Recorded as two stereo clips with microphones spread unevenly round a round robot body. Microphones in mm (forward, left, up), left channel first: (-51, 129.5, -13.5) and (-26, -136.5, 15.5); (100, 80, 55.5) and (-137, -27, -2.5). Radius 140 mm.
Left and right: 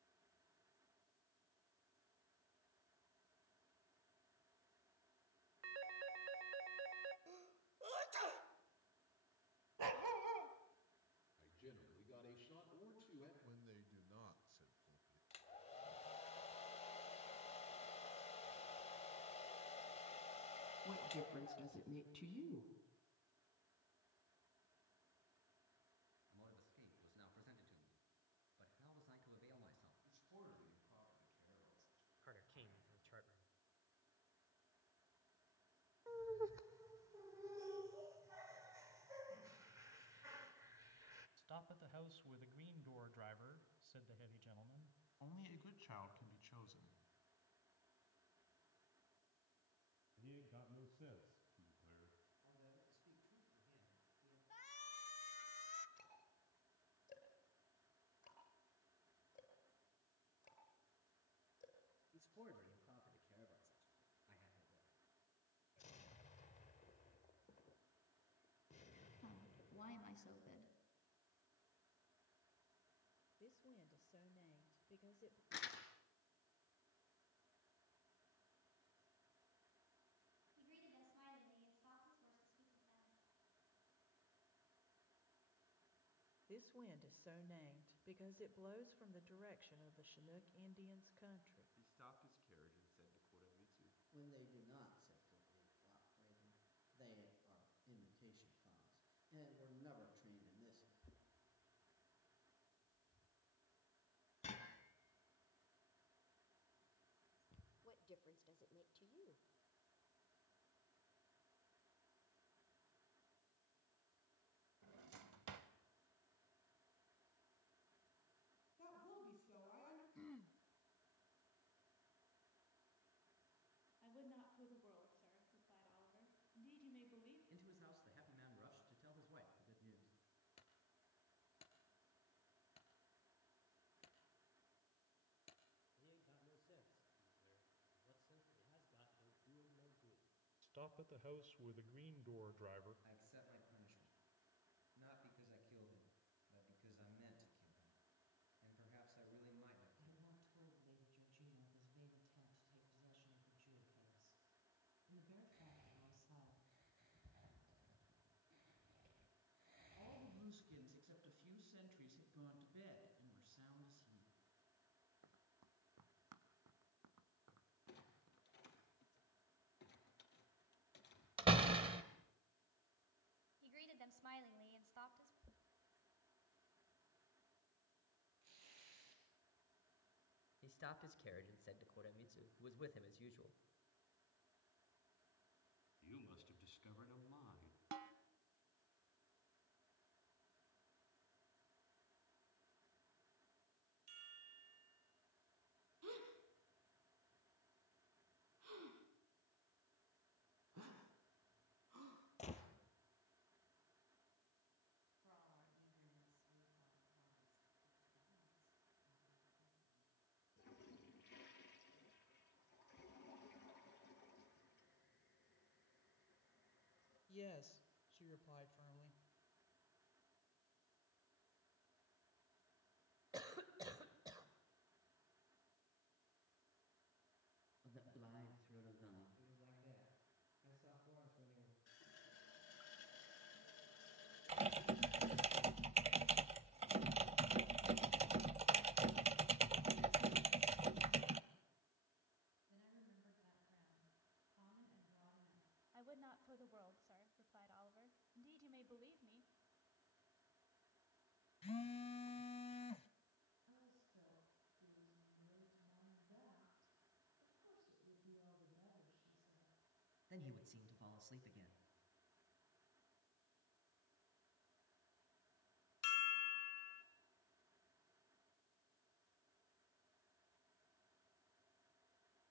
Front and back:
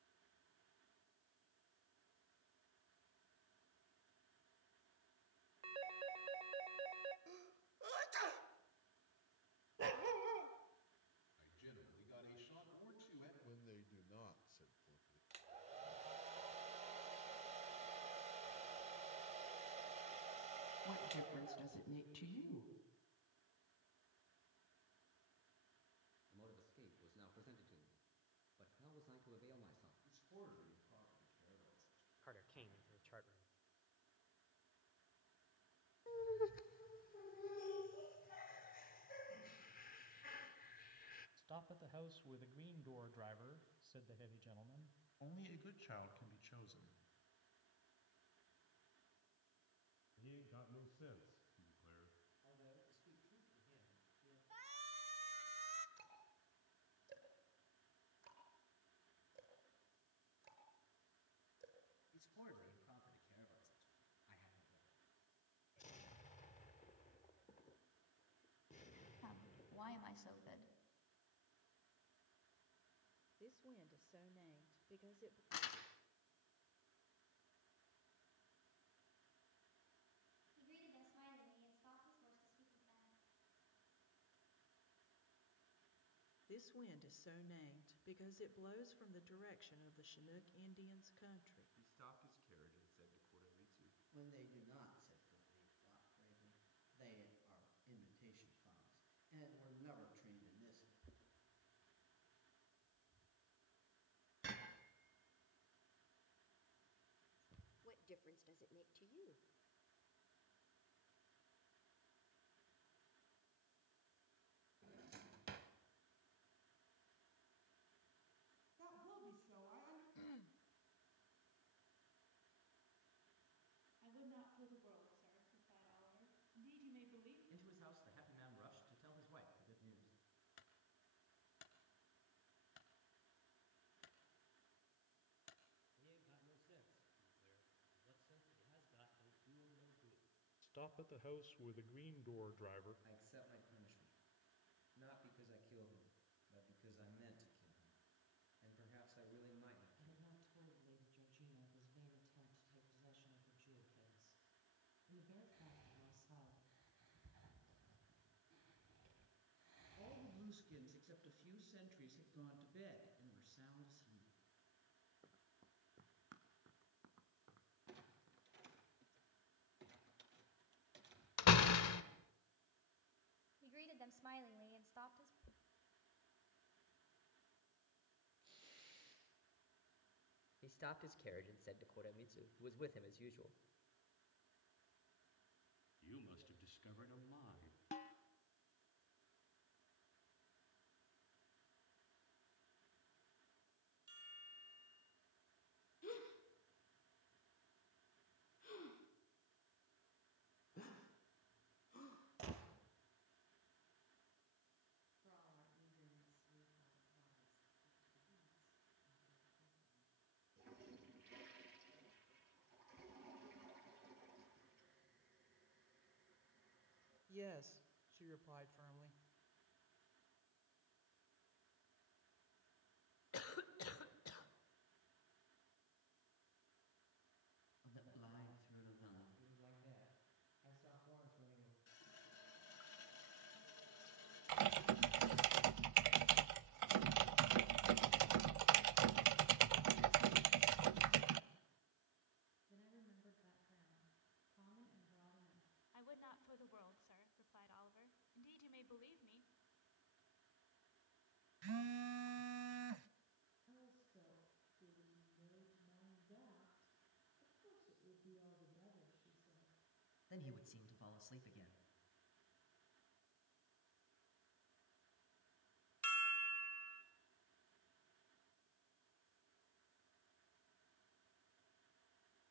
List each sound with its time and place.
5.6 s a phone ringing: 110° right, 0.7 m
7.3 s a sneeze: 150° right, 1.5 m
9.8 s a dog barking: 100° right, 2 m
11.4 s a man speaking: 20° left, 6.5 m
13.4 s a man speaking: 40° right, 1.3 m
15.3 s a hair dryer: 155° left, 2.0 m
20.9 s a woman speaking: 5° left, 3.5 m
26.3 s a man speaking: 80° right, 4.5 m
30.0 s a man speaking: 105° right, 10 m
32.2 s a man speaking: 80° right, 1.3 m
36.1 s laughter: 5° right, 1.2 m
41.4 s a man speaking: 90° right, 1.7 m
45.2 s a man speaking: 80° left, 2.5 m
50.2 s a man speaking: 20° right, 1.9 m
52.4 s a man speaking: 120° right, 9 m
54.5 s a shout: 150° left, 2.5 m
56.0 s ticking: 155° left, 8.5 m
62.1 s a man speaking: 5° right, 6.5 m
65.8 s an explosion: 85° left, 1.4 m
69.2 s a woman speaking: 30° left, 3 m
73.4 s a woman speaking: 135° left, 1.4 m
75.5 s crumpling: 35° left, 2.5 m
80.6 s a woman speaking: 120° right, 9.5 m
86.5 s a woman speaking: 5° left, 1.6 m
91.8 s a man speaking: 170° right, 4.5 m
94.1 s a man speaking: 160° right, 7 m
101.0 s knocking: 160° left, 3.5 m
107.8 s a woman speaking: 70° left, 1.5 m
114.8 s a drawer: 105° right, 1.2 m
118.8 s a woman speaking: 160° left, 9.5 m
120.2 s throat clearing: 10° left, 1.0 m
124.0 s a woman speaking: straight behind, 10 m
127.5 s a man speaking: 140° right, 6 m
130.6 s a clunk: 25° left, 1.9 m
136.0 s a man speaking: 170° left, 6.5 m
140.6 s a man speaking: 35° right, 1.3 m
143.0 s a man speaking: 110° right, 6.5 m
150.0 s a woman speaking: 120° right, 7 m
155.5 s whispering: 145° right, 2.5 m
159.9 s a woman speaking: 110° right, 6 m
165.2 s running footsteps: 75° right, 1.2 m; by 168.9 s 125° right, 3 m
167.9 s a clunk: 150° left, 3.5 m
171.4 s a door slam: 10° right, 1.2 m
173.6 s a woman speaking: 85° right, 1.8 m
175.4 s knocking: 15° right, 1.0 m
178.4 s tearing paper: 80° right, 6 m
180.6 s a man speaking: 80° left, 1.7 m
186.0 s a man speaking: 65° left, 3 m
187.9 s a snare drum: 45° right, 1.0 m
194.1 s a chime: 80° right, 6.5 m
196.0 s a gasp: 40° right, 4.5 m
202.4 s a gunshot: 165° left, 2.5 m
205.2 s a woman speaking: 105° right, 8.5 m
210.6 s a toilet flushing: 150° left, 3.5 m
217.3 s a woman speaking: 145° left, 1.6 m
223.3 s a cough: 5° right, 1.7 m
227.8 s a man speaking: 5° left, 7 m
229.4 s a man speaking: 150° right, 7.5 m
231.9 s a running tap: 50° left, 3.5 m
234.5 s typing on a keyboard: 155° right, 0.6 m
242.7 s a woman speaking: 75° right, 8.5 m
245.9 s a woman speaking: 5° right, 1.4 m
251.6 s a phone buzzing: 165° left, 0.7 m
253.7 s a woman speaking: 75° right, 8.5 m
260.3 s a man speaking: 30° right, 3 m
266.0 s a chime: 110° left, 2 m